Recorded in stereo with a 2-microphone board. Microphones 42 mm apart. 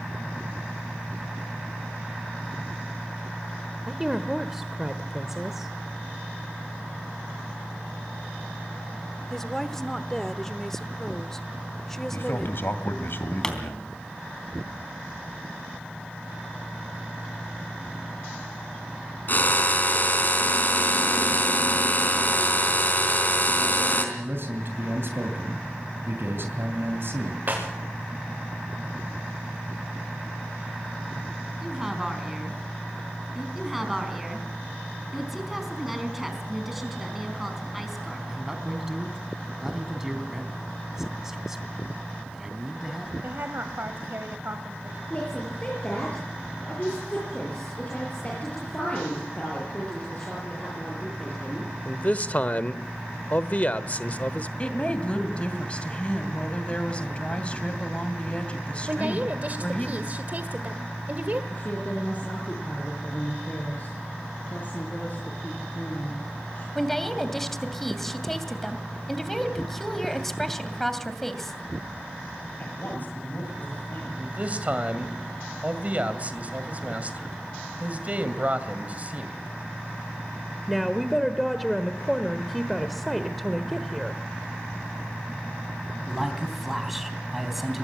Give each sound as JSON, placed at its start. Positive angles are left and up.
{"t": 3.9, "sound": "a woman speaking", "side_deg": -10, "distance_m": 1.0}
{"t": 9.3, "sound": "a woman speaking", "side_deg": 10, "distance_m": 1.0}
{"t": 12.1, "sound": "a man speaking", "side_deg": 60, "distance_m": 2.0}
{"t": 13.4, "sound": "a pop", "side_deg": 15, "distance_m": 3.5}
{"t": 19.3, "sound": "a drill", "side_deg": 45, "distance_m": 3.5}
{"t": 24.1, "sound": "a man speaking", "side_deg": -65, "distance_m": 2.5}
{"t": 27.5, "sound": "breaking glass", "side_deg": -45, "distance_m": 8.0}
{"t": 31.6, "sound": "a woman speaking", "side_deg": -10, "distance_m": 3.5}
{"t": 33.5, "sound": "a woman speaking", "side_deg": -5, "distance_m": 4.5}
{"t": 38.3, "sound": "a man speaking", "side_deg": -10, "distance_m": 2.5}
{"t": 43.2, "sound": "a woman speaking", "side_deg": -60, "distance_m": 1.7}
{"t": 45.1, "sound": "a woman speaking", "side_deg": 30, "distance_m": 7.5}
{"t": 51.9, "sound": "a man speaking", "side_deg": 40, "distance_m": 1.0}
{"t": 54.6, "sound": "a woman speaking", "side_deg": 30, "distance_m": 2.5}
{"t": 58.9, "sound": "a woman speaking", "side_deg": -40, "distance_m": 1.6}
{"t": 61.5, "sound": "a woman speaking", "side_deg": 45, "distance_m": 7.0}
{"t": 66.8, "sound": "a woman speaking", "side_deg": 5, "distance_m": 2.5}
{"t": 72.6, "sound": "a man speaking", "side_deg": 45, "distance_m": 9.5}
{"t": 74.2, "sound": "a man speaking", "side_deg": -35, "distance_m": 2.5}
{"t": 80.7, "sound": "a woman speaking", "side_deg": 0, "distance_m": 1.3}
{"t": 86.1, "sound": "a man speaking", "side_deg": -5, "distance_m": 3.5}